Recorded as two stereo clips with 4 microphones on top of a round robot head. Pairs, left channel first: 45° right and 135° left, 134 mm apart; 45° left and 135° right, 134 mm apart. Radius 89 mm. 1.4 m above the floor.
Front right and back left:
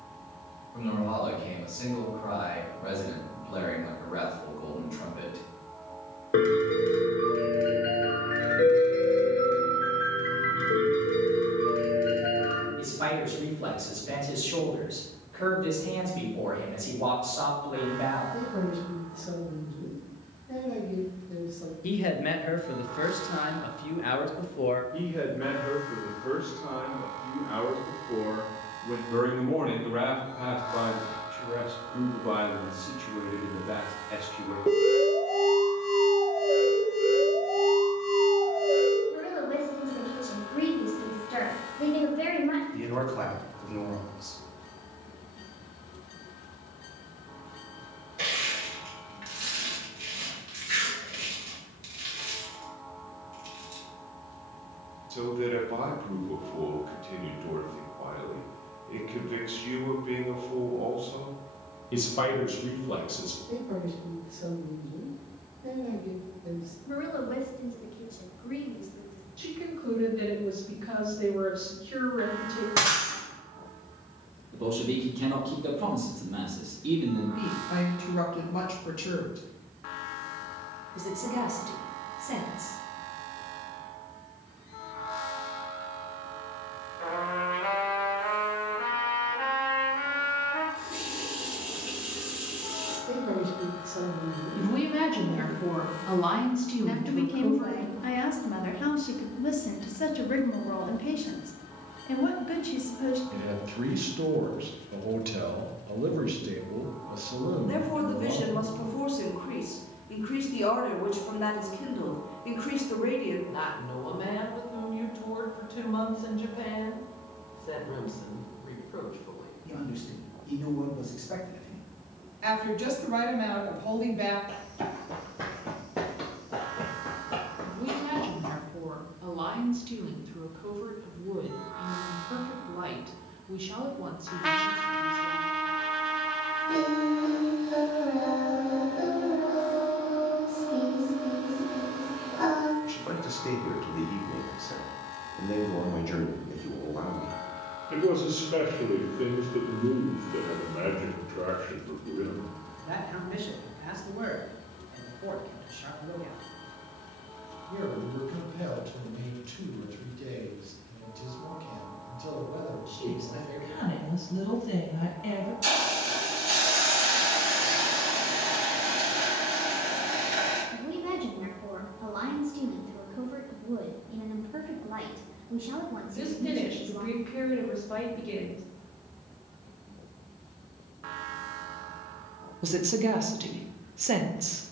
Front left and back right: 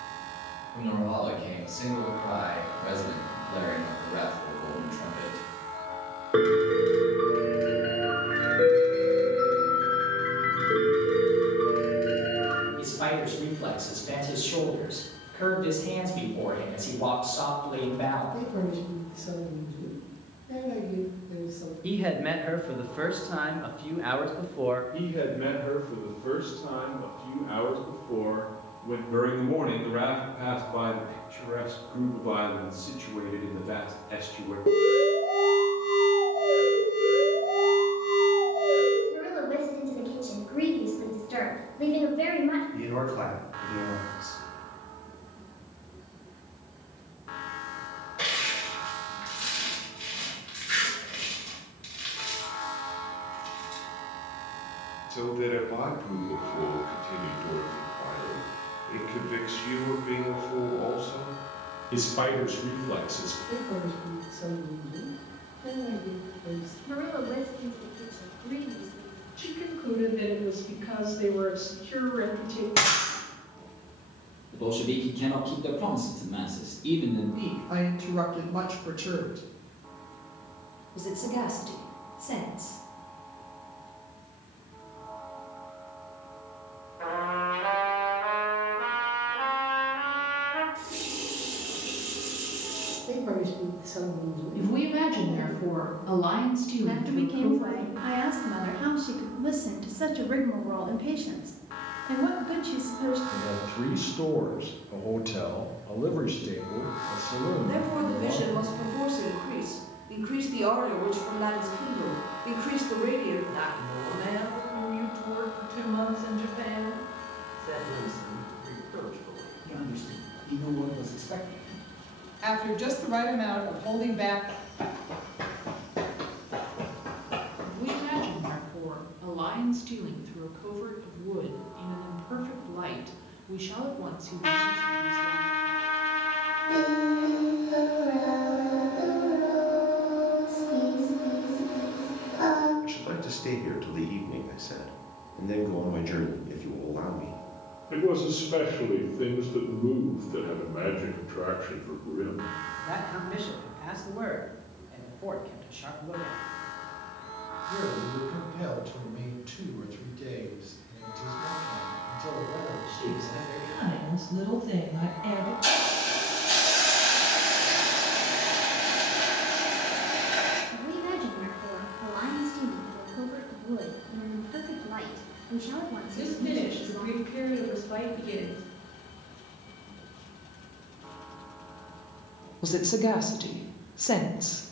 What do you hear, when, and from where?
0.7 s a man speaking: 15° left, 2.5 m
6.3 s a piano: 50° right, 1.2 m
12.8 s a man speaking: 95° left, 2.5 m
18.3 s a man speaking: 30° left, 1.9 m
21.8 s a man speaking: 55° right, 0.5 m
24.9 s a man speaking: 35° left, 1.5 m
29.1 s a man speaking: 45° left, 1.2 m
34.7 s an alarm: 45° left, 0.9 m
39.1 s a woman speaking: straight ahead, 1.3 m
42.7 s a man speaking: 40° left, 1.5 m
48.2 s crushing: 130° left, 1.9 m
55.1 s a man speaking: 85° left, 0.8 m
61.9 s a man speaking: 5° left, 1.1 m
63.5 s a man speaking: 115° left, 1.3 m
66.9 s a woman speaking: 30° right, 0.9 m
69.4 s a woman speaking: 75° left, 1.6 m
72.8 s breaking glass: 70° left, 1.0 m
74.5 s a man speaking: 90° left, 2 m
77.3 s a woman speaking: 70° right, 0.5 m
81.0 s a woman speaking: 100° left, 1.4 m
87.0 s a trumpet: 25° right, 1.6 m
90.8 s a running tap: 150° right, 0.8 m
93.1 s a man speaking: 155° left, 1.0 m
94.5 s a woman speaking: 35° left, 1.5 m
96.9 s a woman speaking: 80° right, 0.7 m
103.3 s a man speaking: 120° left, 0.7 m
107.7 s a woman speaking: 85° right, 0.9 m
113.5 s a woman speaking: 100° right, 0.9 m
119.7 s a man speaking: 15° left, 1.4 m
122.4 s a woman speaking: 140° left, 1.1 m
124.5 s running footsteps: 135° left, 1.6 m; by 128.6 s straight ahead, 2.5 m
127.6 s a woman speaking: 175° right, 0.8 m
134.4 s a trumpet: 45° left, 0.6 m
136.7 s singing: 35° left, 2.5 m
142.8 s a man speaking: 20° left, 0.8 m
147.9 s a man speaking: 105° left, 1.9 m
152.8 s a man speaking: 145° left, 0.9 m
157.7 s a man speaking: 130° left, 1.5 m
162.9 s a woman speaking: 85° right, 1.5 m
165.6 s a hiss: 100° left, 2 m
170.7 s a woman speaking: 175° right, 0.5 m
176.2 s a woman speaking: 35° left, 1.4 m
182.6 s a woman speaking: 100° left, 0.6 m